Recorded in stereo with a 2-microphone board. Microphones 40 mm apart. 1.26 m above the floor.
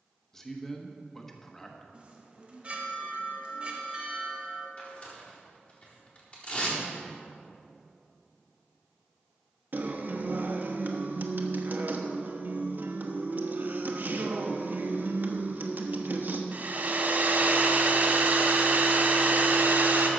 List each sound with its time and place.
0.3 s a man speaking: 10° left (ahead or behind), 1.1 m
1.9 s a chime: 30° right (ahead or behind), 1.5 m
4.8 s tearing paper: 30° left (ahead or behind), 4 m
9.7 s a guitar: 50° right (ahead or behind), 1.1 m
16.5 s a hair dryer: 50° right (ahead or behind), 1.6 m